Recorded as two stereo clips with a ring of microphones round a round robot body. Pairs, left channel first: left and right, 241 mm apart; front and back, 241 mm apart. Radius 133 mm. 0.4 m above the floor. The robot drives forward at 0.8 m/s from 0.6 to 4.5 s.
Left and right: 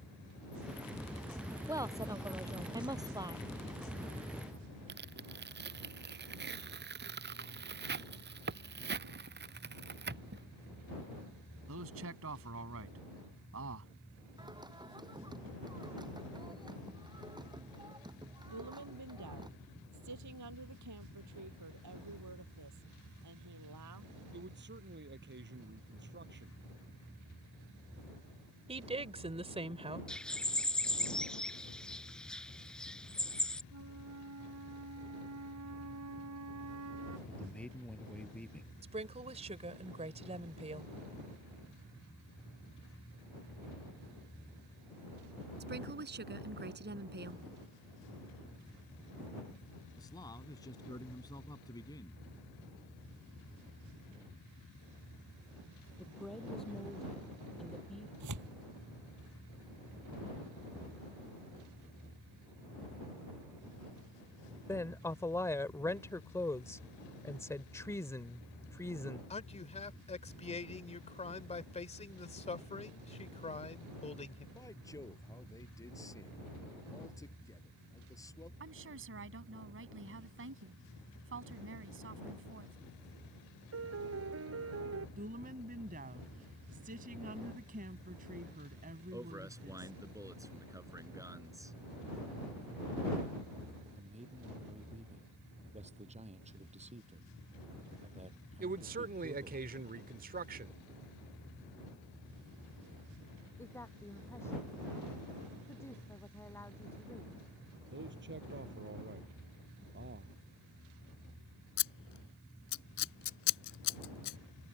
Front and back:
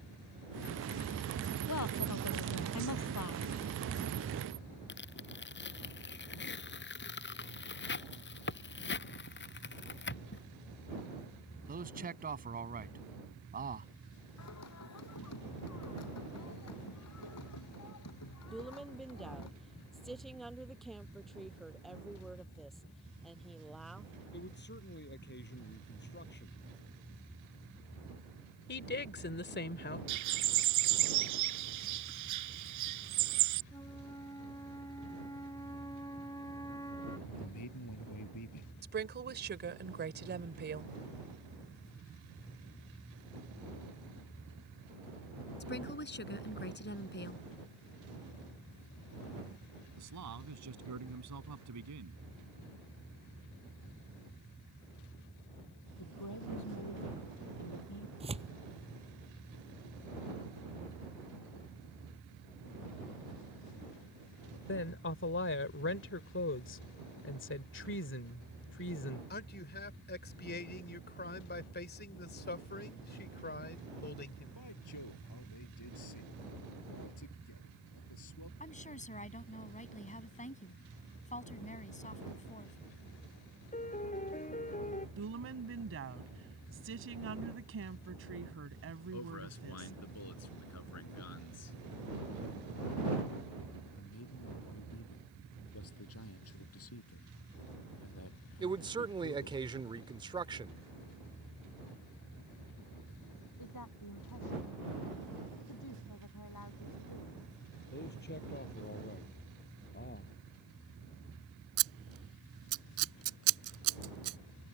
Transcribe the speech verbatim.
Well, said Uncle Edmund, I must fly. Those checked off are all right. Ah. Suleiman bin Daud, sitting under the camphor tree, heard every word of this, and he laughed. It would certainly occasion reconstruction. He digs in the same house. The maiden went away weeping. Sprinkle with sugar and grated lemon peel. Sprinkle with sugar and grated lemon peel. The Slav is just girding himself up to begin. The bread was moldy, and the paint... Then Athaliah rent her clothes and said, treason, treason. Aren't you half expiating your crime by facing the suffering? She cried, holding him. By Jove, how they did sing. All together, like the swell. I'm sure, sir, I don't know rightly how to thank you, faltered Mary softly forth. Suleiman bin Daud, sitting under the camphor tree, heard every Over word us of whined the bullets from the covering guns. The maiden went away weeping, lest the giant should have deceived her. And that it would certainly occasion reconstruction. Is that the impression? To do so that I allowed you to do? Those checked off are all right. Ah.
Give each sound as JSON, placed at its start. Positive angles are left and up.
{"t": 1.7, "sound": "a woman speaking", "azimuth_deg": -15}
{"t": 4.9, "sound": "tearing paper", "azimuth_deg": -45}
{"t": 11.7, "sound": "a man speaking", "azimuth_deg": -125}
{"t": 14.4, "sound": "singing", "azimuth_deg": -15}
{"t": 18.5, "sound": "a woman speaking", "azimuth_deg": -90}
{"t": 24.3, "sound": "a man speaking", "azimuth_deg": -45}
{"t": 28.7, "sound": "a woman speaking", "azimuth_deg": -30}
{"t": 30.1, "sound": "a bird", "azimuth_deg": 175}
{"t": 33.7, "sound": "a flute", "azimuth_deg": -75}
{"t": 37.3, "sound": "a man speaking", "azimuth_deg": 5}
{"t": 38.8, "sound": "a woman speaking", "azimuth_deg": -150}
{"t": 45.6, "sound": "a woman speaking", "azimuth_deg": -45}
{"t": 50.0, "sound": "a man speaking", "azimuth_deg": 165}
{"t": 56.0, "sound": "a woman speaking", "azimuth_deg": 0}
{"t": 58.2, "sound": "tearing paper", "azimuth_deg": -115}
{"t": 64.7, "sound": "a woman speaking", "azimuth_deg": 15}
{"t": 69.3, "sound": "a man speaking", "azimuth_deg": 35}
{"t": 74.5, "sound": "a man speaking", "azimuth_deg": 15}
{"t": 78.6, "sound": "a woman speaking", "azimuth_deg": -60}
{"t": 83.7, "sound": "a piano", "azimuth_deg": -60}
{"t": 85.2, "sound": "a woman speaking", "azimuth_deg": -150}
{"t": 89.1, "sound": "a man speaking", "azimuth_deg": -15}
{"t": 93.8, "sound": "a man speaking", "azimuth_deg": -25}
{"t": 98.6, "sound": "a man speaking", "azimuth_deg": -120}
{"t": 103.6, "sound": "a woman speaking", "azimuth_deg": 10}
{"t": 107.9, "sound": "a man speaking", "azimuth_deg": -45}
{"t": 111.8, "sound": "scissors", "azimuth_deg": 140}